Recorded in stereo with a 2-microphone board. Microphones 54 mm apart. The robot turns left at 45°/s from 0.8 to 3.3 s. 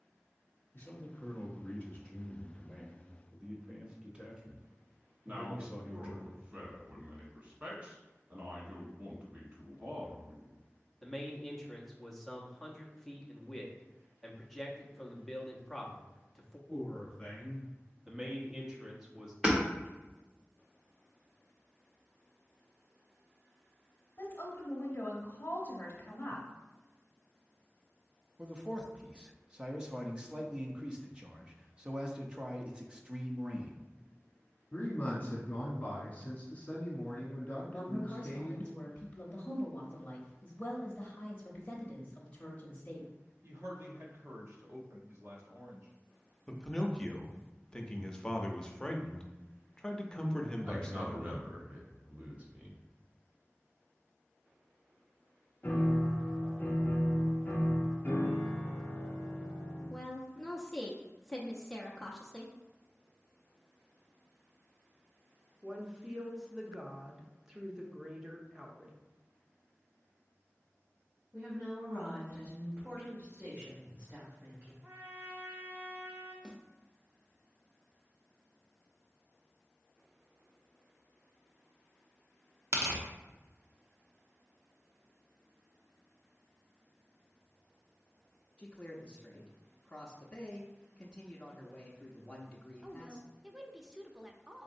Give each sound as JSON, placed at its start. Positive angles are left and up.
{"t": 0.7, "sound": "a man speaking", "azimuth_deg": 85, "distance_m": 1.0}
{"t": 5.2, "sound": "a man speaking", "side_deg": -30, "distance_m": 1.3}
{"t": 11.0, "sound": "a man speaking", "side_deg": 5, "distance_m": 0.8}
{"t": 16.7, "sound": "a man speaking", "side_deg": 15, "distance_m": 1.6}
{"t": 18.1, "sound": "a man speaking", "side_deg": -15, "distance_m": 0.8}
{"t": 19.4, "sound": "hammering", "side_deg": -20, "distance_m": 1.2}
{"t": 24.2, "sound": "a woman speaking", "side_deg": 45, "distance_m": 1.1}
{"t": 28.4, "sound": "a man speaking", "side_deg": -20, "distance_m": 0.6}
{"t": 34.7, "sound": "a man speaking", "side_deg": 35, "distance_m": 1.5}
{"t": 37.7, "sound": "a woman speaking", "side_deg": 25, "distance_m": 0.8}
{"t": 43.4, "sound": "a man speaking", "side_deg": -55, "distance_m": 1.0}
{"t": 46.5, "sound": "a man speaking", "side_deg": 15, "distance_m": 0.6}
{"t": 50.6, "sound": "a man speaking", "side_deg": -35, "distance_m": 1.1}
{"t": 55.6, "sound": "a piano", "side_deg": 40, "distance_m": 1.0}
{"t": 59.9, "sound": "a woman speaking", "side_deg": 15, "distance_m": 0.5}
{"t": 65.6, "sound": "a woman speaking", "side_deg": -15, "distance_m": 0.7}
{"t": 71.3, "sound": "a woman speaking", "side_deg": -40, "distance_m": 1.8}
{"t": 74.8, "sound": "a trumpet", "side_deg": -35, "distance_m": 0.9}
{"t": 76.5, "sound": "a snare drum", "side_deg": -15, "distance_m": 0.6}
{"t": 82.7, "sound": "tearing paper", "side_deg": -55, "distance_m": 0.7}
{"t": 88.6, "sound": "a man speaking", "side_deg": 20, "distance_m": 0.6}
{"t": 92.8, "sound": "a woman speaking", "side_deg": -15, "distance_m": 0.6}